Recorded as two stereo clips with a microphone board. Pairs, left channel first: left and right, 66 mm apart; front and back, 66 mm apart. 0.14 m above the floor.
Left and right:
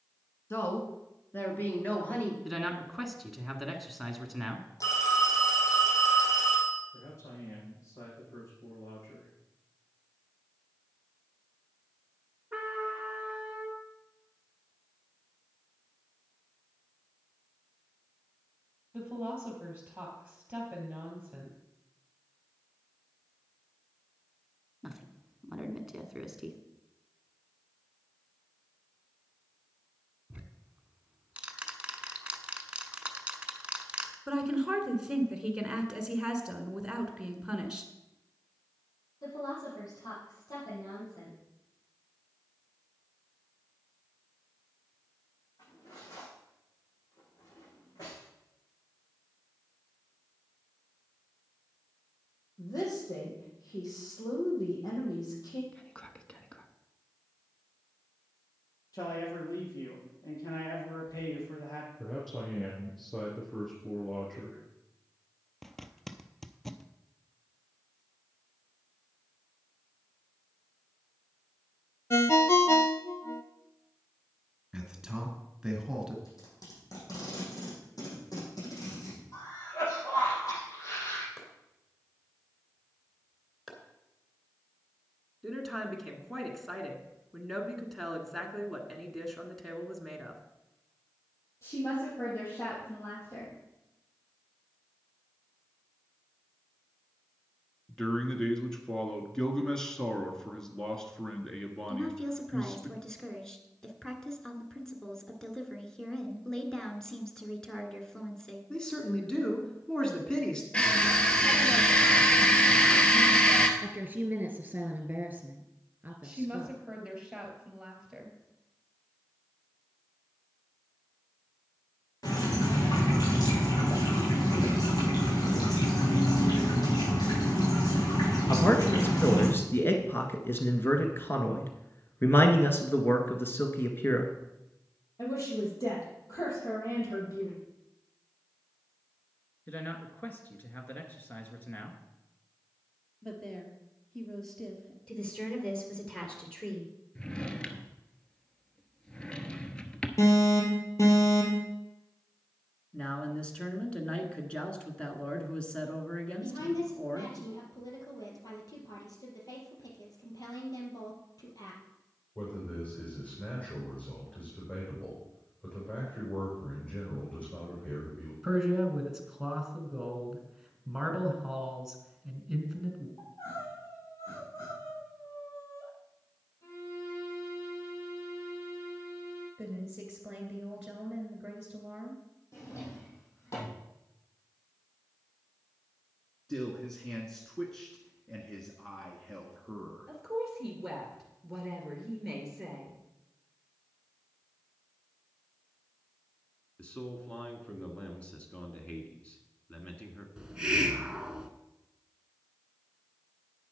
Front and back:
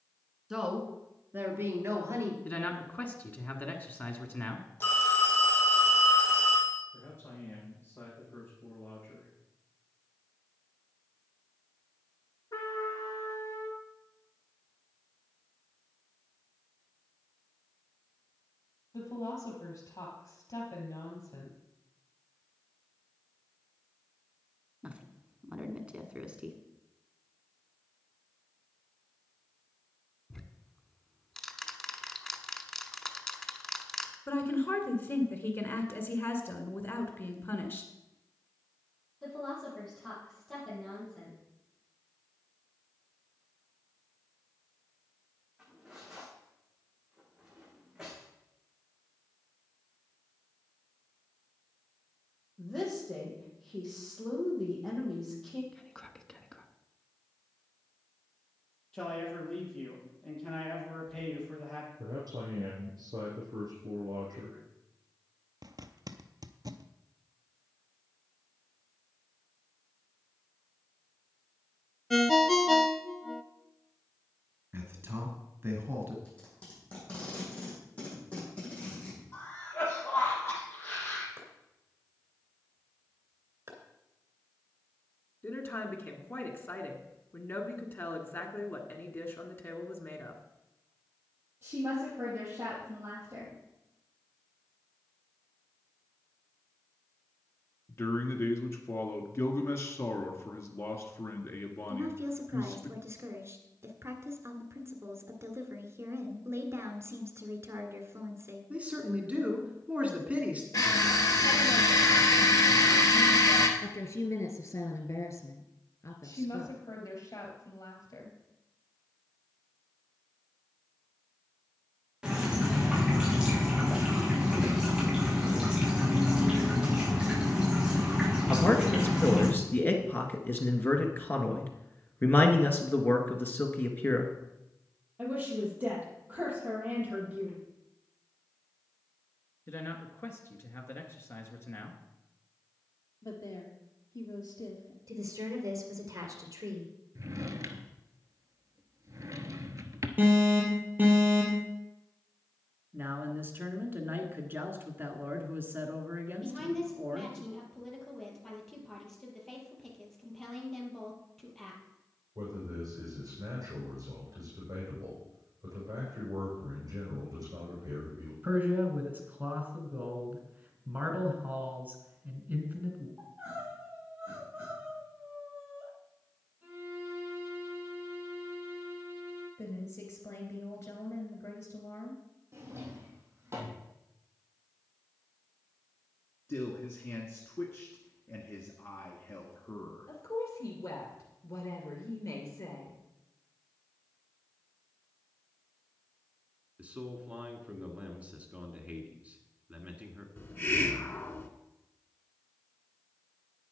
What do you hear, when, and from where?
0.5 s a woman speaking: 100° left, 1.9 m; by 2.4 s 155° left, 3 m
2.5 s a man speaking: straight ahead, 1.4 m
4.8 s a phone ringing: 55° left, 3 m
6.9 s a man speaking: 55° left, 6.5 m
12.5 s a trumpet: 20° right, 4 m
18.9 s a woman speaking: 15° right, 3 m
24.8 s a woman speaking: 160° right, 1.0 m
30.3 s ticking: 70° right, 1.0 m
34.3 s a woman speaking: 20° right, 1.7 m
39.2 s a woman speaking: 85° left, 5.5 m
45.6 s cutlery clinking: 100° left, 5.5 m
52.6 s a woman speaking: 85° left, 5 m
55.7 s whispering: 55° left, 1.0 m
58.9 s a man speaking: 80° left, 5 m
62.0 s a man speaking: 175° left, 5 m
65.6 s a zipper: 175° left, 0.6 m
72.1 s a ringtone: 85° left, 0.6 m
74.7 s a man speaking: 165° right, 1.9 m
76.2 s tape being pulled: 70° left, 5.5 m
79.3 s a cough: 55° left, 6 m
81.4 s chopping: 175° left, 2 m
85.4 s a woman speaking: straight ahead, 1.7 m
91.6 s a woman speaking: 125° left, 5 m
97.9 s a man speaking: 10° left, 1.7 m
101.9 s a woman speaking: 170° left, 1.7 m
108.7 s a man speaking: 150° left, 1.8 m
110.7 s crushing: 20° left, 1.5 m
113.8 s a woman speaking: 30° right, 2.5 m
116.2 s a woman speaking: 10° right, 3 m
122.2 s dripping: 100° left, 5 m
128.5 s a man speaking: 50° left, 1.6 m
135.2 s a woman speaking: 115° left, 5 m
139.7 s a man speaking: 35° left, 1.9 m
143.2 s a woman speaking: 10° left, 2.5 m
145.1 s a woman speaking: 165° left, 2.5 m
147.2 s a drawer: 165° left, 0.8 m
150.2 s an alarm: 120° left, 2.5 m
152.9 s a man speaking: 155° left, 1.6 m
156.4 s a woman speaking: 85° left, 3.5 m
162.3 s a man speaking: 160° left, 6 m
168.4 s a man speaking: 165° right, 1.9 m
173.2 s crying: 105° left, 7 m
176.6 s a violin: 115° left, 5.5 m
179.6 s a woman speaking: 15° right, 2.5 m
182.5 s a drawer: 130° left, 3 m
186.5 s a man speaking: 10° left, 1.5 m
190.1 s a woman speaking: 5° right, 3 m
196.8 s a man speaking: 140° left, 1.7 m
200.4 s a hiss: 20° right, 1.1 m